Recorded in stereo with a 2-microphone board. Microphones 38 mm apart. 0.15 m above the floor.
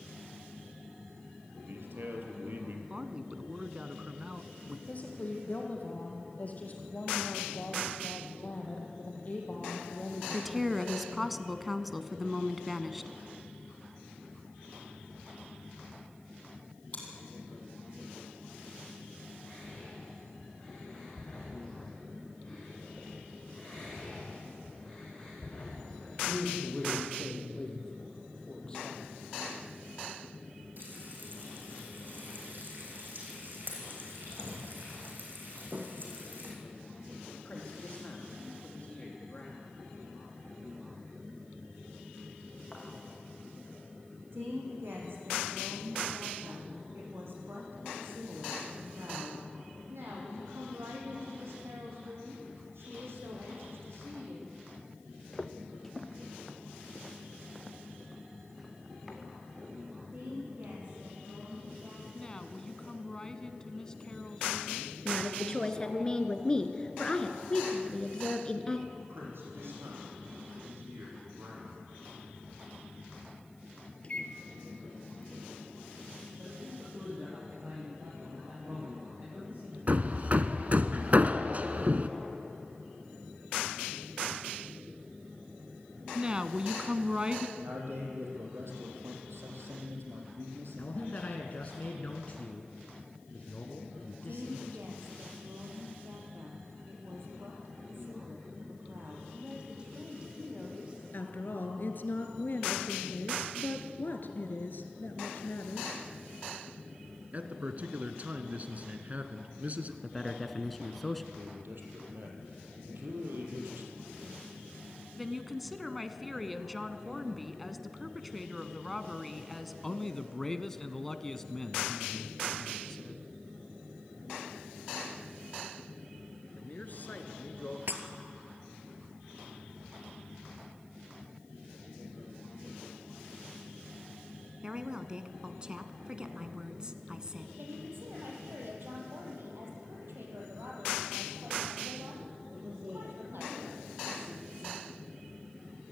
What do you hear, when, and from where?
1.5 s a man speaking: 60° right (ahead or behind), 4 m
2.9 s a man speaking: 25° right (ahead or behind), 1.2 m
4.9 s a woman speaking: 40° left (ahead or behind), 5.5 m
10.3 s a woman speaking: centre (ahead or behind), 1.1 m
16.9 s chewing: 35° left (ahead or behind), 5.5 m
19.4 s whispering: 35° left (ahead or behind), 8.5 m
26.1 s a man speaking: 20° left (ahead or behind), 5 m
30.8 s frying: 50° right (ahead or behind), 5 m
37.3 s a man speaking: 35° left (ahead or behind), 6 m
42.7 s a thud: 25° left (ahead or behind), 9.5 m
44.3 s a woman speaking: 60° right (ahead or behind), 7.5 m
49.9 s a woman speaking: 75° right (ahead or behind), 8.5 m
55.3 s footsteps: 10° left (ahead or behind), 1.5 m; by 59.7 s 5° right (ahead or behind), 5 m
60.1 s a woman speaking: 25° right (ahead or behind), 10 m
62.1 s a woman speaking: 20° left (ahead or behind), 1.3 m
65.0 s a woman speaking: 20° left (ahead or behind), 2 m
69.0 s a man speaking: 70° right (ahead or behind), 8.5 m
74.0 s a microwave: 30° left (ahead or behind), 2 m
76.4 s a man speaking: 45° right (ahead or behind), 8 m
79.9 s hammering: 40° right (ahead or behind), 0.9 m
86.2 s a woman speaking: 25° right (ahead or behind), 1.1 m
87.6 s a man speaking: 75° right (ahead or behind), 5 m
90.8 s a man speaking: 40° left (ahead or behind), 1.8 m
94.2 s a woman speaking: 60° right (ahead or behind), 5 m
99.3 s a woman speaking: 25° right (ahead or behind), 6.5 m
101.1 s a woman speaking: 55° left (ahead or behind), 2 m
107.3 s a man speaking: 40° right (ahead or behind), 1.7 m
110.0 s a man speaking: centre (ahead or behind), 1.5 m
111.3 s a man speaking: 60° right (ahead or behind), 5 m
115.2 s a woman speaking: centre (ahead or behind), 1.2 m
119.8 s a man speaking: 10° left (ahead or behind), 1.0 m
126.6 s a man speaking: 45° left (ahead or behind), 2.5 m
127.9 s breaking glass: 50° right (ahead or behind), 1.9 m
134.6 s a woman speaking: 25° right (ahead or behind), 1.3 m
137.6 s a woman speaking: 65° right (ahead or behind), 5.5 m
142.5 s a woman speaking: 35° right (ahead or behind), 5 m